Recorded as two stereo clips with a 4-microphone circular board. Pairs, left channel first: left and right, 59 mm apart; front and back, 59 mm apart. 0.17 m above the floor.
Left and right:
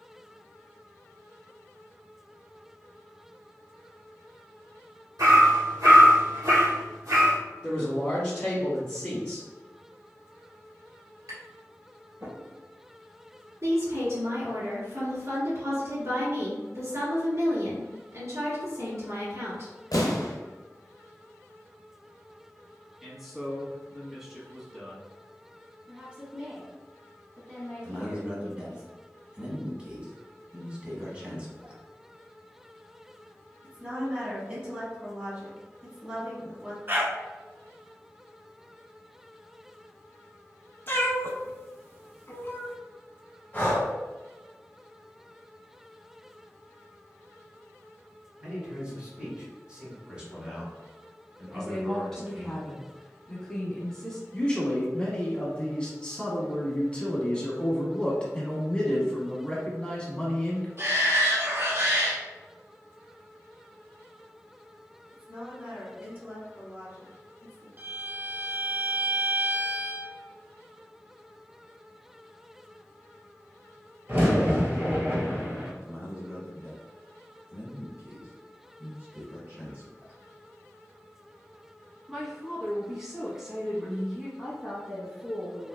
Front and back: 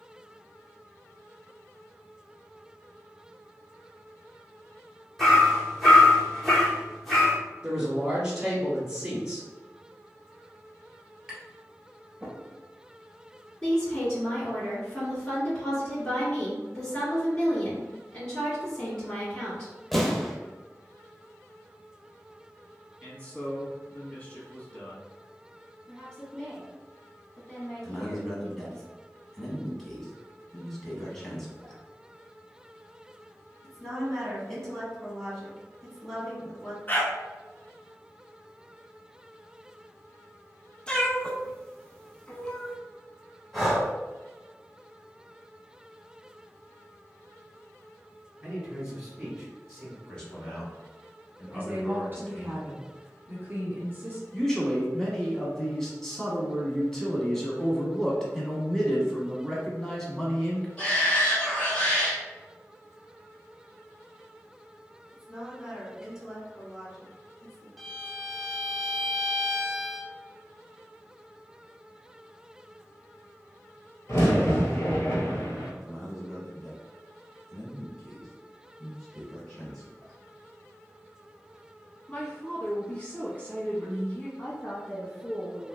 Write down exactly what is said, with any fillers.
There was a large table and seats. Please pay to my order from the fund deposited by me the sum of a million and charge the same to my account. And so the mischief was done. Perhaps it may, but then my... The man is rather death, and in any case, we must take our chance of that. It's not a matter of intellect or logic. It's loving with one... Many turns of speech seem graceful now. As they walk to the cabin, McLean insists. Usually, many of these subtler utilities are overlooked and omitted from the recognized money income. It's not a matter of intellect or logic. My father will be so excited when he hears. I thought that a fool would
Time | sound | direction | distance
5.2 | hammering | 85° right | 1.7 m
7.6 | a man speaking | 135° left | 1.0 m
11.3 | tapping | 105° right | 1.4 m
13.6 | a woman speaking | 75° right | 2.0 m
19.9 | an explosion | 85° left | 0.7 m
23.0 | a man speaking | 10° right | 1.1 m
25.9 | a woman speaking | 60° right | 1.7 m
27.8 | a man speaking | 75° right | 1.1 m
33.6 | a woman speaking | 70° right | 1.3 m
36.9 | a dog barking | 50° right | 0.6 m
40.9 | a cat meowing | 65° left | 0.6 m
43.5 | breathing | 90° left | 1.6 m
48.4 | a man speaking | 105° right | 1.6 m
50.1 | a man speaking | 50° right | 1.3 m
51.5 | a woman speaking | 165° left | 1.3 m
54.3 | a man speaking | 65° left | 1.0 m
60.8 | a shout | 65° right | 1.8 m
65.1 | a woman speaking | 110° right | 1.2 m
67.8 | a violin | 90° right | 0.6 m
74.1 | a crack | 40° right | 1.2 m
75.8 | a man speaking | 80° right | 1.4 m
82.1 | a woman speaking | 20° right | 1.2 m
84.4 | a woman speaking | 25° right | 1.2 m